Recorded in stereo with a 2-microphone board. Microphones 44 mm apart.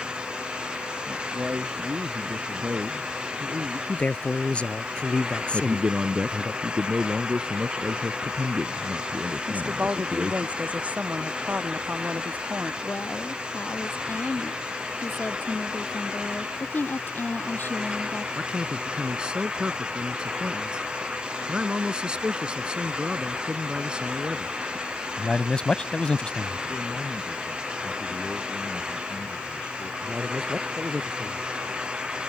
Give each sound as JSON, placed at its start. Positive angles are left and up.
{"t": 1.1, "sound": "a man speaking", "side_deg": -30}
{"t": 3.9, "sound": "a man speaking", "side_deg": 25}
{"t": 5.5, "sound": "a man speaking", "side_deg": -25}
{"t": 9.5, "sound": "a woman speaking", "side_deg": -35}
{"t": 12.8, "sound": "a woman speaking", "side_deg": 50}
{"t": 18.4, "sound": "a man speaking", "side_deg": -20}
{"t": 25.2, "sound": "a man speaking", "side_deg": 20}
{"t": 26.7, "sound": "a man speaking", "side_deg": 50}
{"t": 30.0, "sound": "a man speaking", "side_deg": -15}